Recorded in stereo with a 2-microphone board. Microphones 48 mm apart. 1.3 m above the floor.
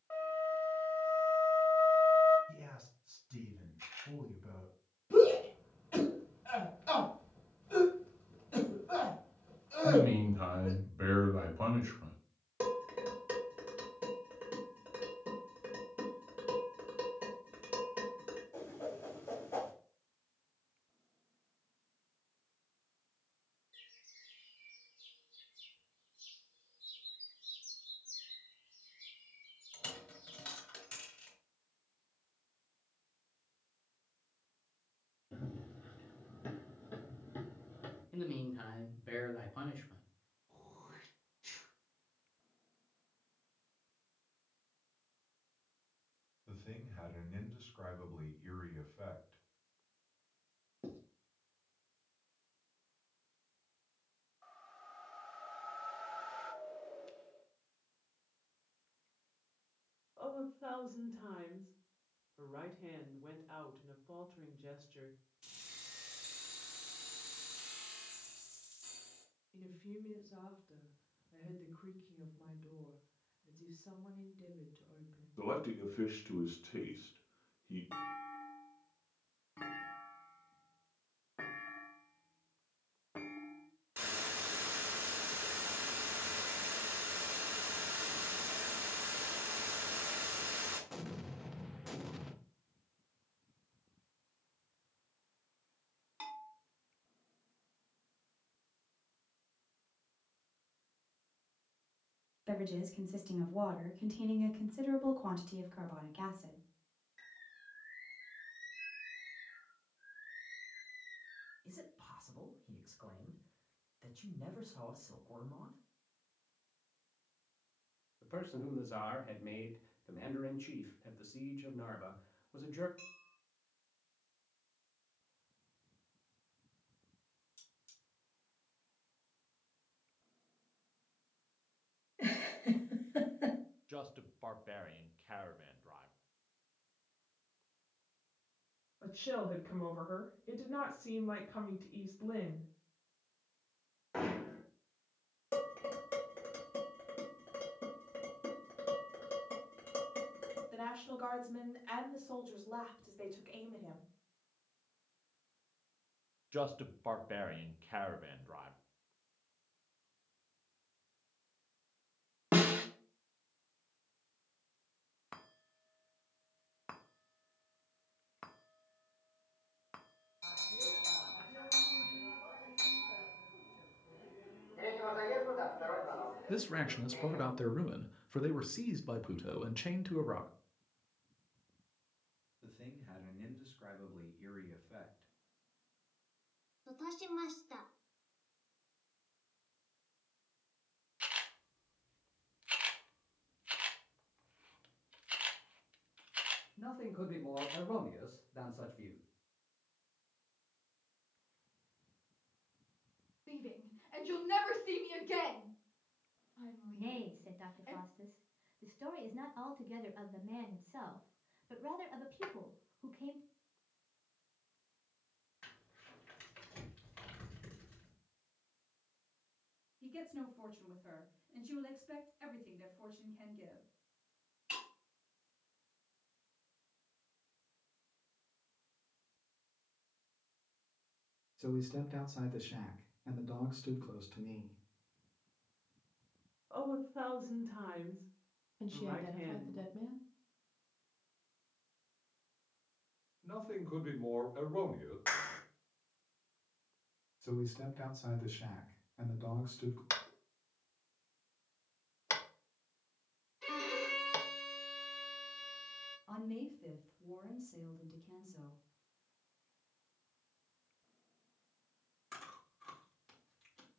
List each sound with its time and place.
0.1 s a flute: 45° left (ahead or behind), 1.5 m
2.5 s a man speaking: 15° right (ahead or behind), 3 m
3.8 s a camera shutter: 75° right (ahead or behind), 1.0 m
5.1 s a shout: 40° left (ahead or behind), 3.5 m
9.8 s a man speaking: 70° right (ahead or behind), 1.4 m
12.6 s dishes clattering: 35° right (ahead or behind), 1.8 m
18.5 s a whoosh: 75° left (ahead or behind), 2.0 m
23.7 s a bird: 25° left (ahead or behind), 3 m
29.7 s a dropped coin: 30° left (ahead or behind), 1.4 m
35.3 s running footsteps: 25° left (ahead or behind), 1.4 m; by 38.0 s 50° left (ahead or behind), 2.5 m
38.1 s a man speaking: 25° left (ahead or behind), 1.2 m
40.5 s throat clearing: 5° left (ahead or behind), 2 m
46.5 s a man speaking: 20° left (ahead or behind), 3 m
50.8 s writing: 45° right (ahead or behind), 1.1 m
54.4 s a whoosh: 10° left (ahead or behind), 0.7 m
60.2 s a woman speaking: 10° right (ahead or behind), 2.5 m
65.4 s keys jangling: 10° right (ahead or behind), 2.5 m
69.5 s a woman speaking: 30° left (ahead or behind), 1.5 m
75.4 s a man speaking: 75° left (ahead or behind), 1.2 m
77.9 s a clunk: 45° left (ahead or behind), 0.9 m
84.0 s a hiss: 50° right (ahead or behind), 1.3 m
90.9 s an explosion: 5° right (ahead or behind), 0.5 m
96.2 s a bell: 35° right (ahead or behind), 0.8 m
102.5 s a woman speaking: 15° right (ahead or behind), 2.5 m
107.2 s a bird: 5° left (ahead or behind), 0.9 m
111.6 s a man speaking: centre (ahead or behind), 3 m
118.2 s a man speaking: 70° left (ahead or behind), 1.3 m
123.0 s a bell: 30° left (ahead or behind), 2 m
127.6 s cutlery clinking: 60° left (ahead or behind), 2 m
132.2 s a giggle: 55° left (ahead or behind), 1.5 m
133.9 s a man speaking: 25° right (ahead or behind), 0.6 m
139.0 s a woman speaking: 85° left, 1.9 m
144.1 s hammering: 15° left (ahead or behind), 1.5 m
145.5 s dishes clattering: 50° left (ahead or behind), 1.6 m
150.7 s a woman speaking: 20° right (ahead or behind), 3 m
156.5 s a man speaking: 40° right (ahead or behind), 0.6 m
162.5 s a snare drum: 40° right (ahead or behind), 0.8 m
165.3 s a chime: 20° left (ahead or behind), 0.6 m
170.4 s a bell: 70° left (ahead or behind), 0.9 m
176.5 s a man speaking: 20° left (ahead or behind), 0.5 m
182.6 s a man speaking: 15° right (ahead or behind), 2 m
186.9 s a woman speaking: centre (ahead or behind), 0.9 m
191.2 s a camera shutter: 30° right (ahead or behind), 0.5 m
196.8 s a man speaking: 55° left (ahead or behind), 1.0 m
203.5 s a shout: 45° left (ahead or behind), 1.5 m
206.9 s a woman speaking: 40° right (ahead or behind), 1.2 m
212.4 s a drawer: 30° left (ahead or behind), 0.7 m
215.6 s crumpling: 25° left (ahead or behind), 3 m
220.0 s a woman speaking: 20° right (ahead or behind), 3 m
224.7 s breaking glass: 15° right (ahead or behind), 3 m
231.6 s a man speaking: 5° right (ahead or behind), 2.0 m
236.7 s a woman speaking: 45° right (ahead or behind), 1.2 m
238.8 s a woman speaking: 15° left (ahead or behind), 0.7 m
243.4 s a man speaking: 5° left (ahead or behind), 2.5 m
245.3 s a clap: 35° left (ahead or behind), 1.0 m
247.4 s a man speaking: 55° left (ahead or behind), 2 m
250.1 s tapping: 70° left (ahead or behind), 0.6 m
253.6 s a violin: 5° left (ahead or behind), 1.0 m
256.3 s a woman speaking: 10° left (ahead or behind), 1.7 m
262.3 s chewing: centre (ahead or behind), 2.5 m